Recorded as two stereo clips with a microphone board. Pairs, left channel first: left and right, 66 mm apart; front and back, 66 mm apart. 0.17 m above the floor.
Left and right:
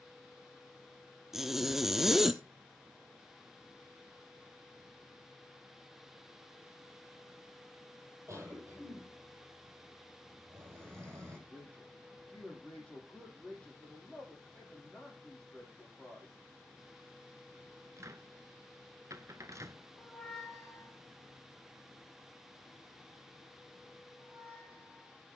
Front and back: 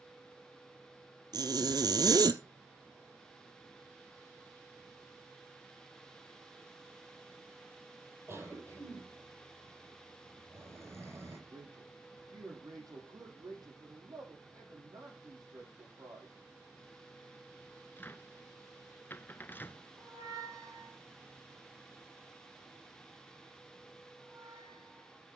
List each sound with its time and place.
1.3 s a zipper: 175° right, 0.7 m
8.3 s a cough: 135° right, 6 m
11.5 s a man speaking: 165° left, 5 m
18.0 s a cupboard door: 55° right, 0.7 m
20.0 s a squeak: 175° left, 4 m
24.2 s a squeak: 155° right, 6 m